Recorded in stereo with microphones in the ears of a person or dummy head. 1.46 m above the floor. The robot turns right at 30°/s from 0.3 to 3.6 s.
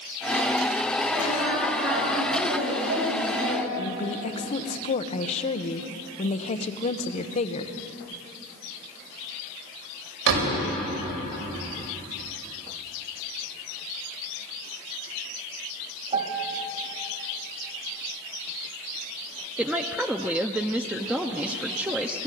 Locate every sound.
1.1 s a woman speaking: 160° right, 8 m; by 3.7 s 85° right, 8 m
3.8 s a woman speaking: 35° left (ahead or behind), 1.0 m
10.3 s a door slam: 85° right, 6 m
16.1 s a piano: 40° right (ahead or behind), 1.7 m
19.6 s a woman speaking: 10° right (ahead or behind), 0.6 m